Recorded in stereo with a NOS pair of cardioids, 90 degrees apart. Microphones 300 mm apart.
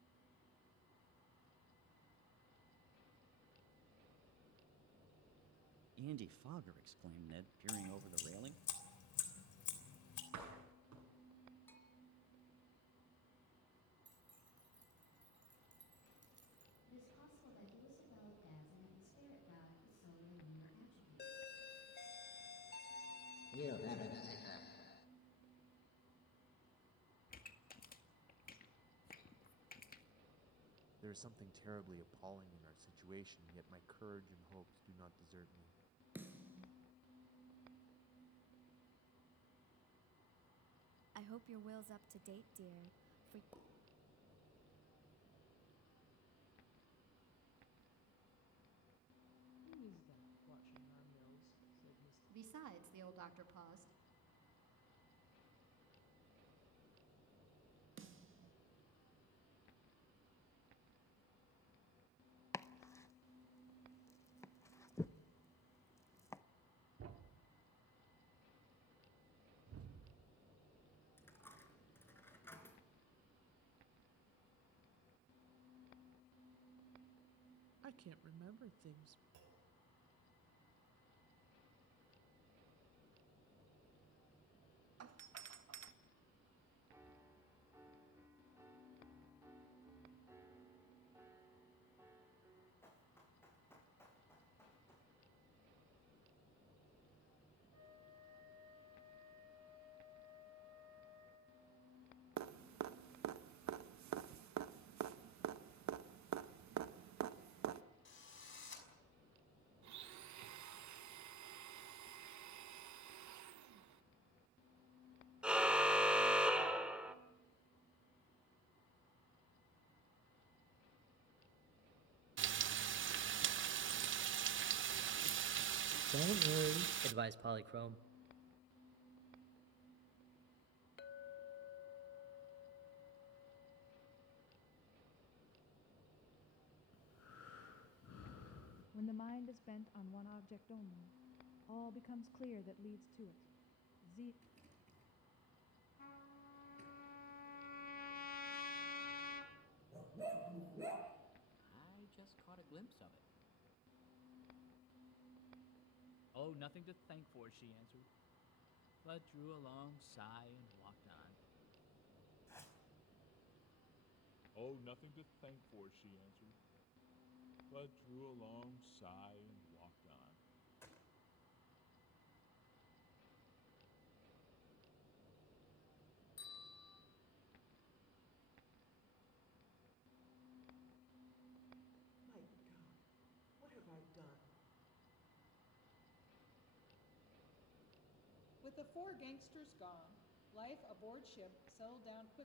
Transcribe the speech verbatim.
Andy Fogger, exclaimed Ned, peering over the railing. It is possible that he was developed as an atmospheric god with solar and lunar attributes. You better not say that. There is something terribly appalling in our situation, yet my courage and hopes do not desert me. I hope your will's up to date, dear. For Besides, the old doctor paused. I can't remember things. Don't worry, advised Polychrome. When the mind is bent on one object only, all becomes clear that leads to it. Z- I just caught a glimpse of it. Oh, nothing to thank for, she answered, but drew a long sigh and walked on. Oh, nothing to thank for, she answered, but drew a long sigh and walked on. My God, what have I done? With the four gangsters gone, life aboard ship settled down quickly.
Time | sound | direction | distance
6.0 | a man speaking | 65° right | 0.7 m
7.7 | dripping | 65° left | 3.5 m
10.3 | a door slam | 65° right | 7.5 m
11.7 | a bell | 5° left | 3.5 m
14.1 | keys jangling | 35° right | 6 m
16.9 | a woman speaking | 50° left | 7.5 m
21.2 | a doorbell | 35° left | 1.3 m
27.3 | a pop | 30° left | 2 m
31.0 | a man speaking | 15° right | 0.7 m
36.1 | a snare drum | 5° right | 4 m
41.1 | a woman speaking | 55° right | 0.6 m
43.5 | a pop | 5° right | 5.5 m
49.6 | a woman speaking | 60° left | 1.2 m
52.3 | a woman speaking | 70° right | 2.5 m
58.0 | a snare drum | 40° right | 1.9 m
62.5 | chopping | 10° left | 0.7 m
67.0 | a thud | 50° right | 1.6 m
71.2 | a dropped coin | 5° left | 3.5 m
77.8 | a woman speaking | 50° right | 0.8 m
79.3 | a clunk | 70° right | 6.5 m
85.0 | a doorbell | 55° right | 1.8 m
86.9 | a piano | 10° right | 3 m
92.8 | running footsteps | 5° left | 8 m
97.7 | a flute | 55° right | 7.5 m
102.4 | dripping | 60° right | 0.9 m
108.0 | a drill | 40° left | 5.5 m
109.8 | a blender | 65° right | 1.0 m
115.4 | a car horn | 5° right | 2 m
122.4 | frying | 40° right | 0.5 m
126.1 | a man speaking | 35° right | 1.1 m
131.0 | a clink | 35° left | 0.9 m
136.9 | breathing | 55° left | 5.5 m
138.9 | a woman speaking | 25° left | 0.5 m
144.4 | a rattle | 25° right | 6 m
146.0 | a trumpet | 30° left | 3.5 m
149.9 | a dog barking | 10° right | 7.5 m
151.6 | a man speaking | 15° left | 1.7 m
156.3 | a man speaking | 55° left | 0.7 m
162.5 | a whoosh | 10° left | 4.5 m
164.6 | a man speaking | 20° left | 0.7 m
170.8 | a gunshot | 10° left | 3.5 m
176.4 | a bell | 55° left | 10 m
182.2 | a woman speaking | 5° left | 4.5 m
188.6 | a woman speaking | 20° left | 3 m